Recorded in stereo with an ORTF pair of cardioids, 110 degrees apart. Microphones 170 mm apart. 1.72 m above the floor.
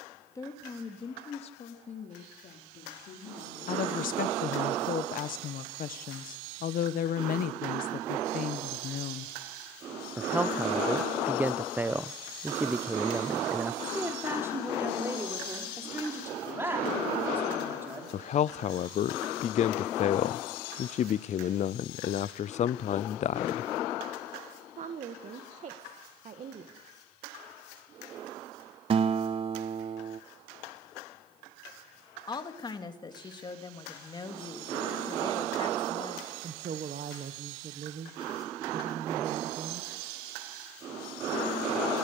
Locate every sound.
0.3 s a woman speaking: 20° left, 2.5 m; by 4.7 s 65° left, 4.5 m
3.7 s a woman speaking: 55° left, 1.2 m
10.2 s a man speaking: 10° right, 0.7 m
13.9 s a woman speaking: 15° right, 4 m
16.4 s a man speaking: 15° right, 4.5 m
18.1 s a man speaking: 45° left, 0.6 m
24.8 s a woman speaking: 45° right, 1.7 m
28.9 s a guitar: 35° right, 0.9 m
32.3 s a woman speaking: 25° left, 2.5 m
36.4 s a woman speaking: 45° right, 1.5 m